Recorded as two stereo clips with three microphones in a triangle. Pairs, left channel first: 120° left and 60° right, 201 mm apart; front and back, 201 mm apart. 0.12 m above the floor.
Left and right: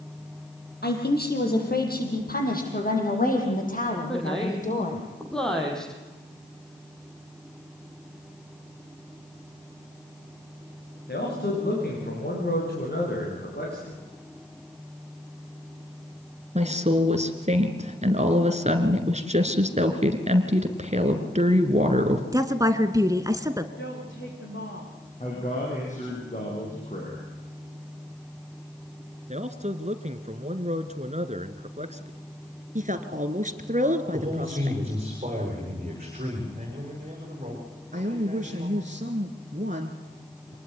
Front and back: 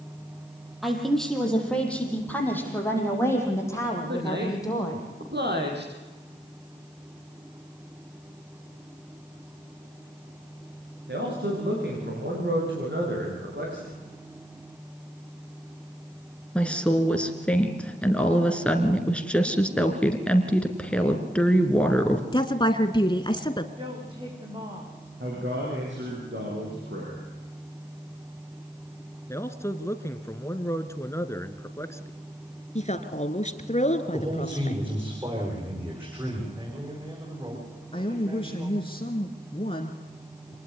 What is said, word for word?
I think she was afraid she'd be punished for running away from the tower Good without night. any door. Obliged. They all stood looking from one road to another in perplexity. My soul was faint, and all of a sudden it was just as though he had emptied a pail of dirty water over. Dazzled by her beauty, I simply don't take them all. How God answered Donald's prayer. They all stood looking from one road to another in perplexity. He felt almost thrilled by the, the prospect. The whole scene was inspiring in the extreme. I only wish I knew someone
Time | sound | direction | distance
0.8 | a man speaking | 90° left | 4.5 m
4.1 | a woman speaking | 155° right | 4.5 m
11.1 | a man speaking | 155° left | 9.5 m
16.6 | a woman speaking | 80° right | 2 m
22.3 | a woman speaking | 15° right | 1.1 m
23.8 | a woman speaking | 115° left | 6.5 m
25.2 | a man speaking | 170° left | 6 m
29.3 | a man speaking | 65° right | 1.3 m
32.8 | a woman speaking | 35° right | 1.7 m
34.1 | a man speaking | 115° right | 8.5 m
36.5 | a man speaking | 115° right | 9.5 m
37.9 | a man speaking | 45° right | 1.7 m